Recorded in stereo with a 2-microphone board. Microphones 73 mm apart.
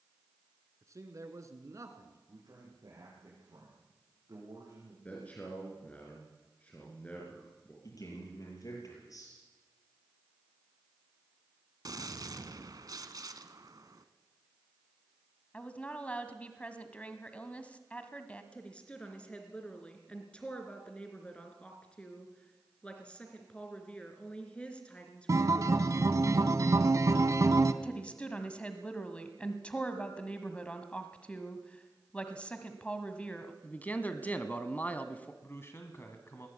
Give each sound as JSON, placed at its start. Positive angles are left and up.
{"t": 0.8, "sound": "a man speaking", "side_deg": -45, "distance_m": 2.5}
{"t": 2.3, "sound": "a man speaking", "side_deg": -45, "distance_m": 7.0}
{"t": 5.0, "sound": "a man speaking", "side_deg": 20, "distance_m": 4.0}
{"t": 7.8, "sound": "a man speaking", "side_deg": 50, "distance_m": 7.5}
{"t": 11.8, "sound": "a gunshot", "side_deg": -60, "distance_m": 1.2}
{"t": 15.5, "sound": "a woman speaking", "side_deg": 15, "distance_m": 1.9}
{"t": 18.5, "sound": "a woman speaking", "side_deg": 15, "distance_m": 3.5}
{"t": 25.3, "sound": "a guitar", "side_deg": -45, "distance_m": 1.2}
{"t": 27.8, "sound": "a woman speaking", "side_deg": 15, "distance_m": 1.6}
{"t": 33.6, "sound": "a man speaking", "side_deg": 25, "distance_m": 1.5}
{"t": 35.4, "sound": "a man speaking", "side_deg": 35, "distance_m": 1.8}